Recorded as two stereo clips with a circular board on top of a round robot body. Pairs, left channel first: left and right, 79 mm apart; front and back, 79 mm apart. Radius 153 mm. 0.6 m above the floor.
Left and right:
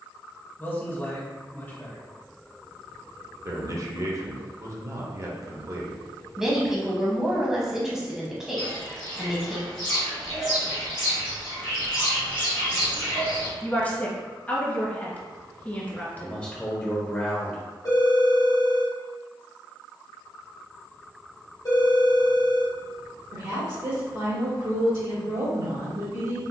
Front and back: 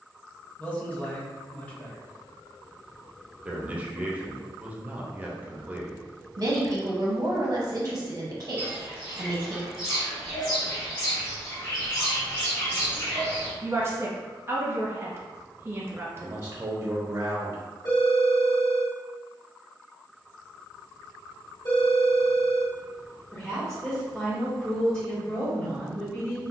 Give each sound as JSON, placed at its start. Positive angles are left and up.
{"t": 0.6, "sound": "a man speaking", "azimuth_deg": 50, "distance_m": 1.1}
{"t": 3.5, "sound": "a man speaking", "azimuth_deg": -120, "distance_m": 0.9}
{"t": 6.4, "sound": "a woman speaking", "azimuth_deg": -170, "distance_m": 0.9}
{"t": 8.6, "sound": "footsteps", "azimuth_deg": 110, "distance_m": 1.2}
{"t": 13.6, "sound": "a woman speaking", "azimuth_deg": 145, "distance_m": 1.0}
{"t": 16.2, "sound": "a man speaking", "azimuth_deg": 150, "distance_m": 0.8}
{"t": 17.9, "sound": "a phone ringing", "azimuth_deg": 50, "distance_m": 1.1}
{"t": 23.3, "sound": "a woman speaking", "azimuth_deg": -85, "distance_m": 1.7}